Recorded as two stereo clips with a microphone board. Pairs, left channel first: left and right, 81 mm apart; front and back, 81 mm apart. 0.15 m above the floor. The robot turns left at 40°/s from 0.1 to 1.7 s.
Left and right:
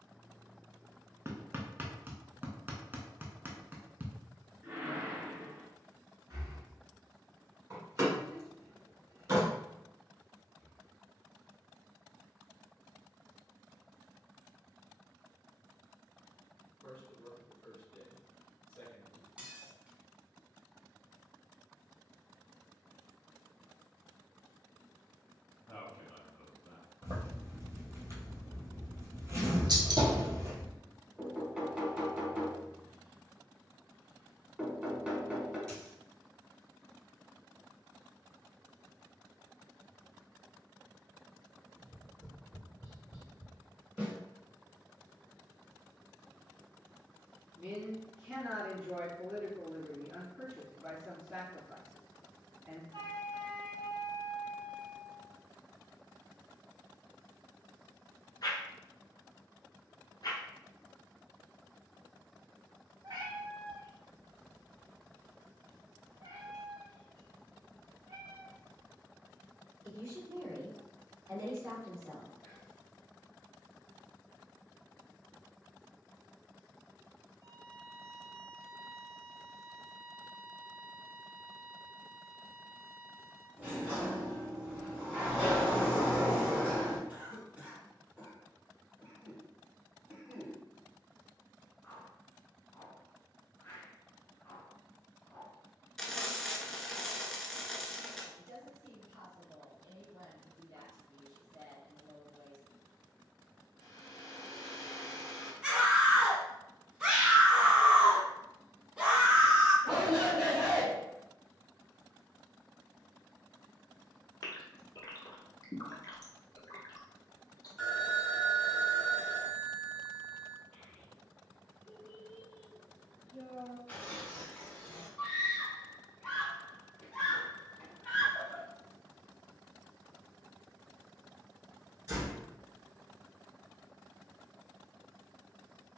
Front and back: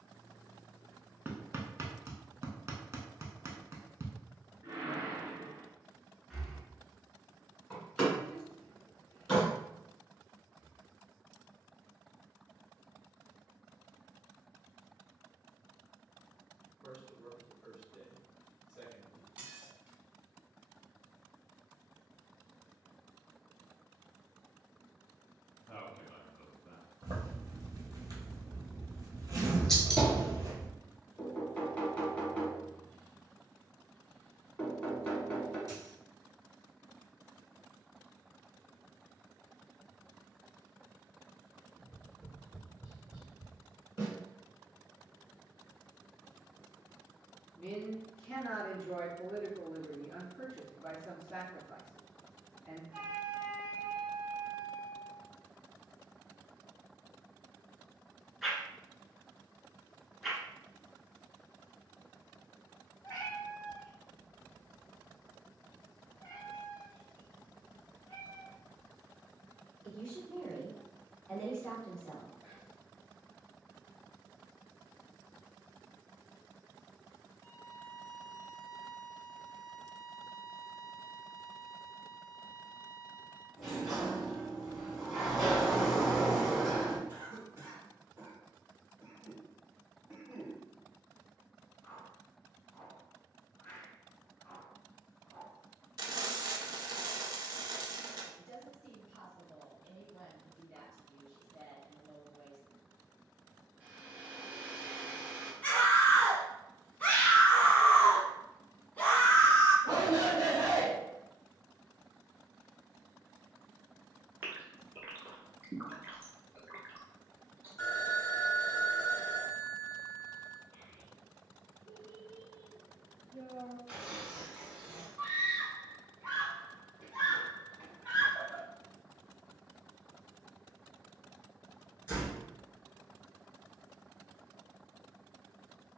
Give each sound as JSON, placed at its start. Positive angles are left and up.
{"t": 1.2, "sound": "hammering", "azimuth_deg": -125, "distance_m": 0.5}
{"t": 4.6, "sound": "a whoosh", "azimuth_deg": -145, "distance_m": 0.8}
{"t": 6.3, "sound": "breathing", "azimuth_deg": -90, "distance_m": 0.8}
{"t": 7.7, "sound": "a door slam", "azimuth_deg": -75, "distance_m": 1.5}
{"t": 10.6, "sound": "breathing", "azimuth_deg": 140, "distance_m": 1.2}
{"t": 16.8, "sound": "a man speaking", "azimuth_deg": 120, "distance_m": 1.1}
{"t": 19.4, "sound": "dishes clattering", "azimuth_deg": -135, "distance_m": 0.7}
{"t": 25.7, "sound": "a man speaking", "azimuth_deg": 40, "distance_m": 1.1}
{"t": 27.0, "sound": "a zipper", "azimuth_deg": -140, "distance_m": 1.0}
{"t": 29.7, "sound": "a gunshot", "azimuth_deg": -85, "distance_m": 0.9}
{"t": 31.2, "sound": "knocking", "azimuth_deg": -40, "distance_m": 0.8}
{"t": 35.7, "sound": "a dropped coin", "azimuth_deg": 165, "distance_m": 1.1}
{"t": 41.8, "sound": "tapping", "azimuth_deg": -110, "distance_m": 1.8}
{"t": 44.0, "sound": "a snare drum", "azimuth_deg": -145, "distance_m": 1.4}
{"t": 47.5, "sound": "a man speaking", "azimuth_deg": -50, "distance_m": 1.6}
{"t": 52.9, "sound": "a flute", "azimuth_deg": -105, "distance_m": 1.1}
{"t": 58.4, "sound": "a whoosh", "azimuth_deg": 90, "distance_m": 0.6}
{"t": 63.0, "sound": "a cat meowing", "azimuth_deg": -65, "distance_m": 2.0}
{"t": 69.8, "sound": "a woman speaking", "azimuth_deg": -70, "distance_m": 1.8}
{"t": 72.4, "sound": "whispering", "azimuth_deg": 105, "distance_m": 1.5}
{"t": 77.4, "sound": "a violin", "azimuth_deg": -45, "distance_m": 1.0}
{"t": 83.6, "sound": "a sliding door", "azimuth_deg": -85, "distance_m": 1.5}
{"t": 87.1, "sound": "a cough", "azimuth_deg": -145, "distance_m": 1.3}
{"t": 91.8, "sound": "a whoosh", "azimuth_deg": 50, "distance_m": 1.1}
{"t": 96.0, "sound": "frying", "azimuth_deg": 175, "distance_m": 0.5}
{"t": 98.3, "sound": "a woman speaking", "azimuth_deg": -85, "distance_m": 1.8}
{"t": 103.8, "sound": "a hair dryer", "azimuth_deg": 115, "distance_m": 1.2}
{"t": 105.6, "sound": "a scream", "azimuth_deg": -30, "distance_m": 1.1}
{"t": 109.8, "sound": "a shout", "azimuth_deg": -175, "distance_m": 1.3}
{"t": 114.4, "sound": "a gasp", "azimuth_deg": 125, "distance_m": 0.7}
{"t": 117.8, "sound": "a phone ringing", "azimuth_deg": -10, "distance_m": 1.2}
{"t": 120.7, "sound": "a child speaking", "azimuth_deg": 165, "distance_m": 1.2}
{"t": 123.9, "sound": "tearing paper", "azimuth_deg": 125, "distance_m": 1.0}
{"t": 125.2, "sound": "a scream", "azimuth_deg": 135, "distance_m": 1.1}
{"t": 132.1, "sound": "a door slam", "azimuth_deg": -55, "distance_m": 1.7}